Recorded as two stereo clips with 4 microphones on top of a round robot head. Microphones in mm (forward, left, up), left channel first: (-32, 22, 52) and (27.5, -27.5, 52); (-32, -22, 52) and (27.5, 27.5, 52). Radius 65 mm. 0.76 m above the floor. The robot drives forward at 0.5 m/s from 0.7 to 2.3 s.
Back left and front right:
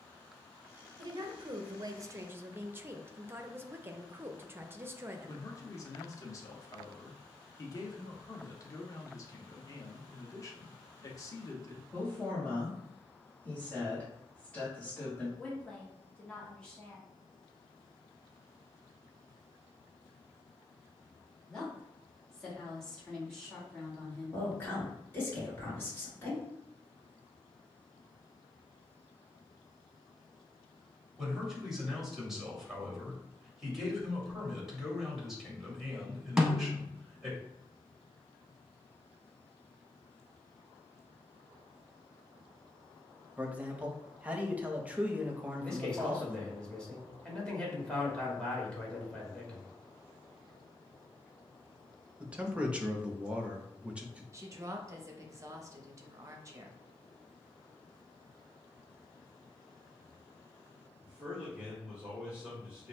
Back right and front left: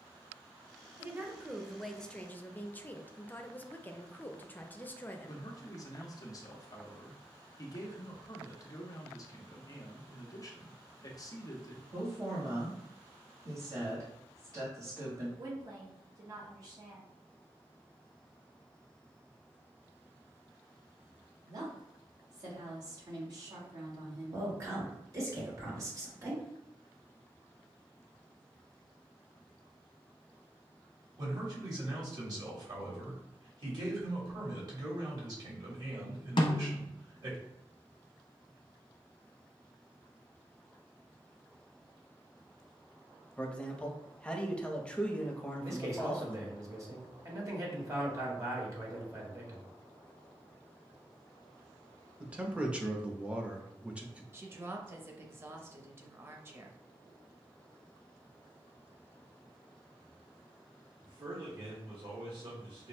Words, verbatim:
He did not approve the way the strangers were being treated and thought it was wicked and cruel to try to destroy them. When Hercules announced himself, however, he gave him a permit to go around his kingdom and, in addition, acceded to... Pro forma, he said, stethoscope and... Gwynplaine did not understand. No, said Alice, turning sharp round on him. Oh, come. This gave a promise of something. When Hercules announced himself, however, he gave him a permit to go around his kingdom and, in addition, a For example, how do you tell a true unicorn? In this case, also the head was missing, and nothing had been found on the body to identify the victim. The temperature of the water, which it could... She dropped as if exhausted into her armchair. Ferligan was always some distinct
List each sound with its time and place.
1.0 s a woman speaking: 25° right, 0.8 m; by 5.4 s 85° right, 0.5 m
5.3 s a man speaking: 175° right, 1.0 m
11.9 s a woman speaking: 75° left, 1.6 m
15.4 s a woman speaking: 65° left, 0.9 m
21.5 s a woman speaking: 55° left, 1.8 m
24.3 s a woman speaking: 80° left, 1.8 m
31.2 s a man speaking: 45° left, 2 m
36.4 s a snare drum: 125° right, 0.8 m
43.4 s a man speaking: 85° right, 0.8 m
45.6 s a man speaking: 65° left, 1.6 m
52.2 s a man speaking: 5° right, 0.8 m
54.3 s a woman speaking: 10° right, 0.8 m
61.0 s a man speaking: 30° left, 1.5 m